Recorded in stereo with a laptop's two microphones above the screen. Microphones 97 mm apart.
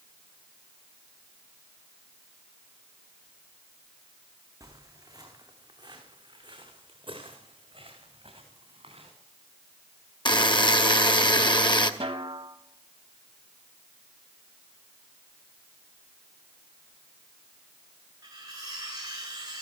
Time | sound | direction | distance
4.6 | footsteps | 30° right (ahead or behind) | 3 m
10.2 | a buzzer | 45° left (ahead or behind) | 0.8 m
12.0 | a snare drum | 65° right (ahead or behind) | 1.0 m
18.2 | cutlery clinking | 40° right (ahead or behind) | 7.5 m